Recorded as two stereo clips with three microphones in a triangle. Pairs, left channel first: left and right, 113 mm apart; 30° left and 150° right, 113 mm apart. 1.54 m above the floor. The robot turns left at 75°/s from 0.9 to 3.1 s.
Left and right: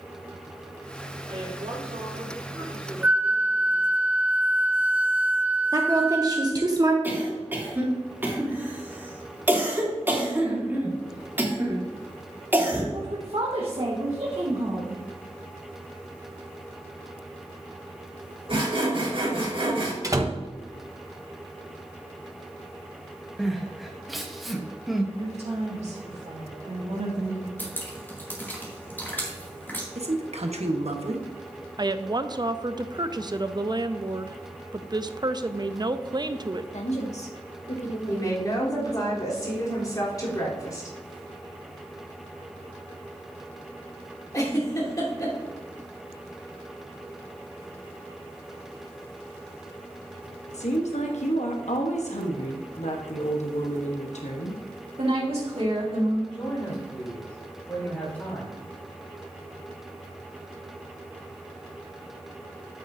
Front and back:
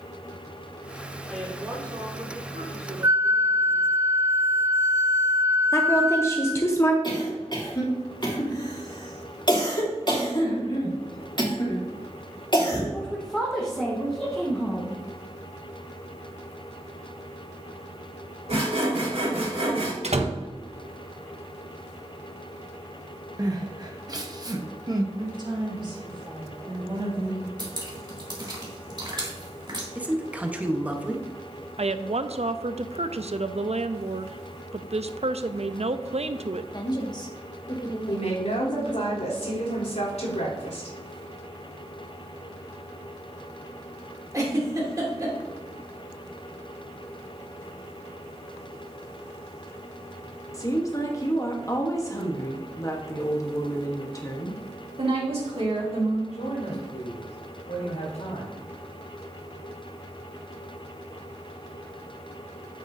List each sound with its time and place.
1.3 s a woman speaking: 50° right, 3.5 m; by 4.0 s 170° left, 3.5 m
3.0 s a flute: 150° right, 0.5 m; by 6.6 s 155° right, 0.5 m
5.7 s a woman speaking: 35° right, 1.0 m
7.0 s a cough: 20° right, 3 m
12.9 s a woman speaking: 55° right, 1.3 m
18.5 s sawing: 130° right, 2.5 m
20.0 s a door slam: 150° right, 1.1 m
23.4 s crying: straight behind, 1.0 m
25.1 s a woman speaking: 100° right, 2 m
27.6 s dripping: 165° left, 2.5 m
29.9 s a man speaking: 70° right, 1.1 m
31.8 s a woman speaking: 140° right, 0.5 m
36.7 s a woman speaking: 80° left, 1.7 m
38.1 s a woman speaking: 35° left, 3.5 m
44.3 s a giggle: 150° left, 2.5 m
50.5 s a woman speaking: 90° left, 1.1 m
55.0 s a woman speaking: 115° right, 2.5 m
56.3 s a man speaking: 25° left, 4.5 m